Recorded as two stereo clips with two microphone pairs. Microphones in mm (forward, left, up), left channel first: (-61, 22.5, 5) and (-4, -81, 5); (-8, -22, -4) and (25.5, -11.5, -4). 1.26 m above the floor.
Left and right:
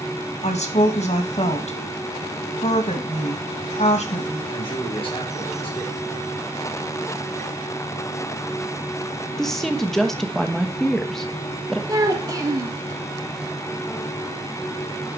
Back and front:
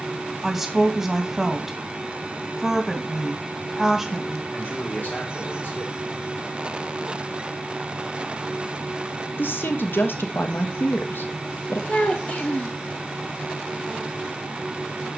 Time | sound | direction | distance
0.4 | a woman speaking | 105° left | 1.9 m
4.5 | a man speaking | 165° left | 4.5 m
9.4 | a woman speaking | 155° right | 1.2 m
11.9 | a child speaking | 120° right | 1.4 m